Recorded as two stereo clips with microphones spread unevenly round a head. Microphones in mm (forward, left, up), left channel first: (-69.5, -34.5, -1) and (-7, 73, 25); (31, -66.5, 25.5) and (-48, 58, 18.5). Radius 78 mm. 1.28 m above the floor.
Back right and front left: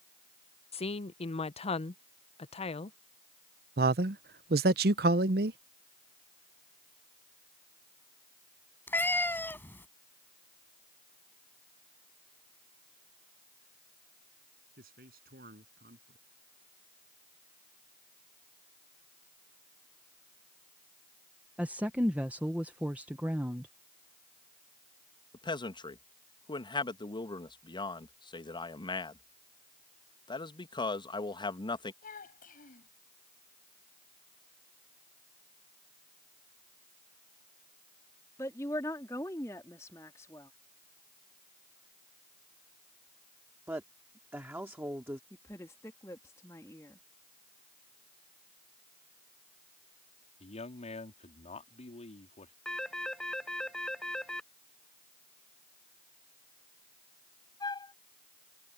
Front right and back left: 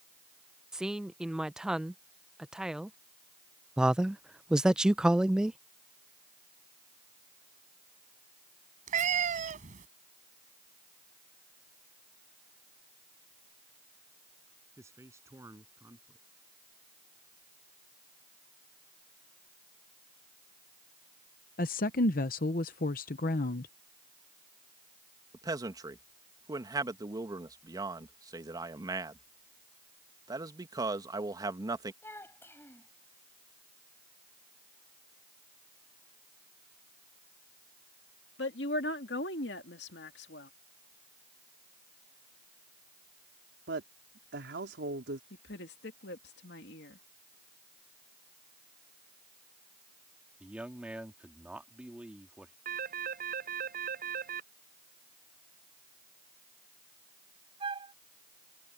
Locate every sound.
0.7 s a woman speaking: 150° right
3.8 s a man speaking: 35° left
8.9 s a cat meowing: 160° left
14.8 s a man speaking: 50° left
21.6 s a woman speaking: 25° right
25.3 s a man speaking: 170° right
32.0 s a child speaking: 135° right
38.4 s a woman speaking: 45° right
43.7 s a woman speaking: 135° left
45.3 s a woman speaking: 45° right
50.4 s a man speaking: 155° right
52.6 s a phone ringing: 155° left
57.6 s a flute: straight behind